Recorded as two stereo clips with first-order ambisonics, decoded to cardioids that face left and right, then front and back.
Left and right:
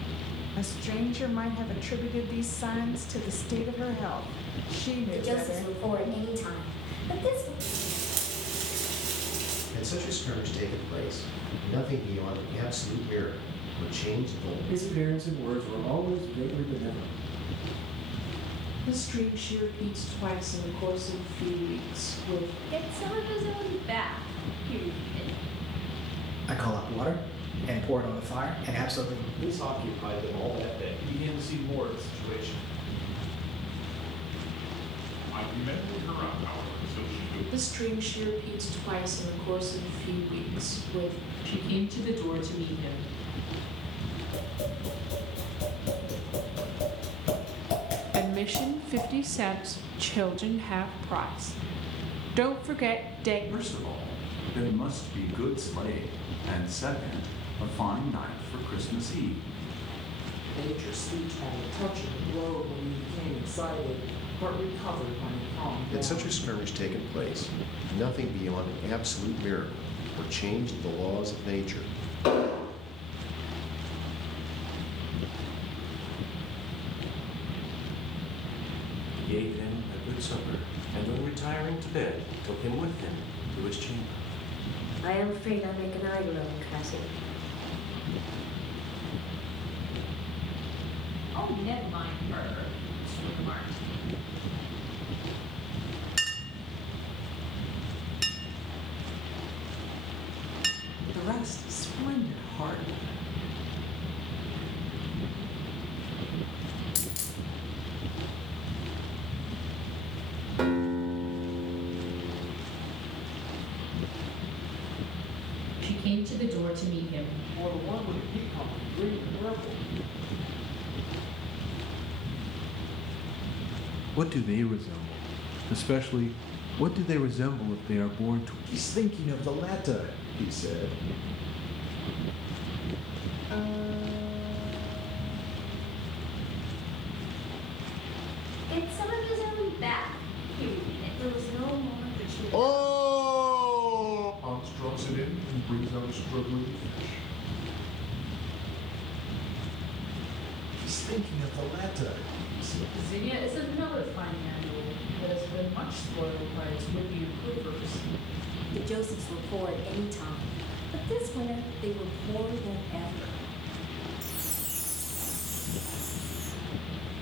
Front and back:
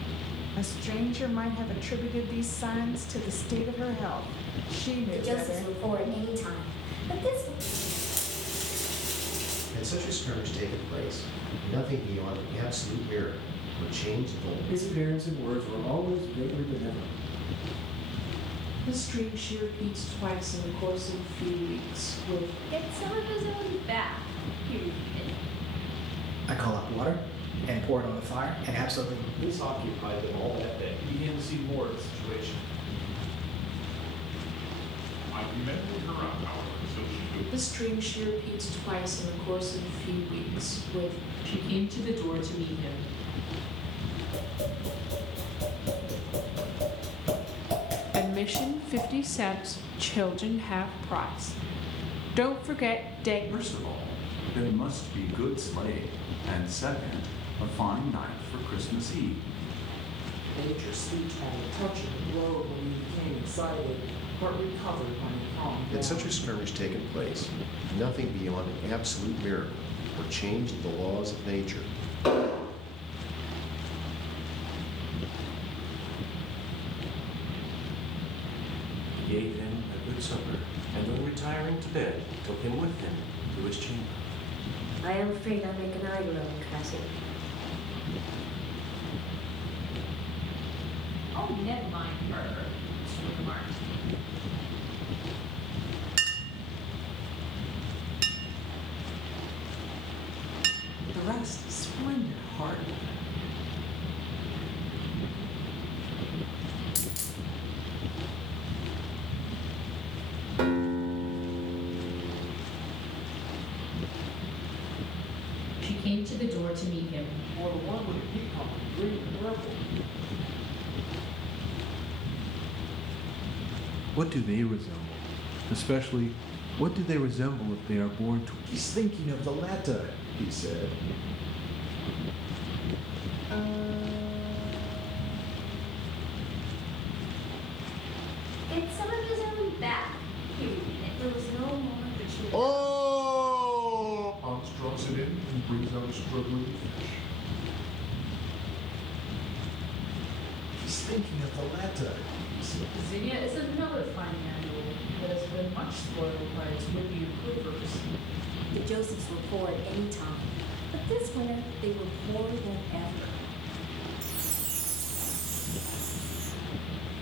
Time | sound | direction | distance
0.6 | a woman speaking | 60° left | 1.2 m
5.1 | a woman speaking | 105° left | 4 m
7.6 | frying | 85° right | 3.5 m
9.7 | a man speaking | 125° left | 3.5 m
14.7 | a man speaking | 115° right | 4.5 m
18.9 | a woman speaking | 75° left | 1.7 m
22.7 | a woman speaking | 145° right | 1.8 m
26.5 | a man speaking | 175° right | 1.3 m
29.4 | a man speaking | 160° right | 2.5 m
31.0 | a man speaking | 90° left | 1.9 m
35.3 | a man speaking | 95° left | 5 m
37.5 | a woman speaking | 90° right | 3.5 m
41.5 | a woman speaking | 70° left | 5 m
44.3 | tapping | 105° left | 5 m
48.1 | a woman speaking | 60° right | 0.9 m
53.5 | a man speaking | 35° left | 2 m
60.4 | a woman speaking | 155° left | 1.9 m
65.9 | a man speaking | 85° left | 1.0 m
72.2 | an explosion | 85° left | 4.5 m
79.2 | a man speaking | 125° left | 2.5 m
85.0 | a woman speaking | 105° left | 2.0 m
91.3 | a woman speaking | 110° left | 4.5 m
96.2 | a clink | 175° right | 1.3 m
101.1 | a woman speaking | 65° left | 1.8 m
107.0 | a dropped coin | 65° left | 1.5 m
110.6 | a guitar | 160° right | 2.5 m
115.8 | a woman speaking | 80° right | 3.5 m
117.6 | a man speaking | 110° left | 1.8 m
124.2 | a man speaking | 105° left | 0.5 m
128.7 | a man speaking | 110° left | 0.7 m
133.5 | a guitar | 85° left | 4.5 m
138.7 | a woman speaking | 75° left | 4.5 m
141.2 | a woman speaking | 110° left | 5 m
142.5 | a shout | 90° left | 0.6 m
144.4 | a man speaking | 145° left | 3 m
150.8 | a man speaking | 90° right | 4 m
152.9 | a woman speaking | 100° left | 5.5 m
158.7 | a woman speaking | straight behind | 1.6 m
164.2 | a chime | straight behind | 0.9 m